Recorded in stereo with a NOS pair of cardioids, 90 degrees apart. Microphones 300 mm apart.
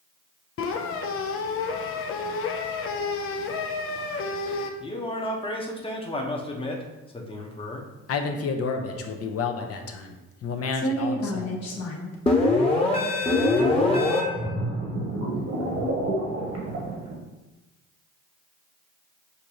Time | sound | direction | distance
0.6 | a squeak | 50° left | 0.6 m
4.8 | a man speaking | 20° left | 0.9 m
8.1 | a man speaking | 55° left | 0.7 m
10.7 | a woman speaking | 60° left | 1.4 m
12.3 | an alarm | 20° left | 1.2 m
14.3 | a splash | 65° right | 1.5 m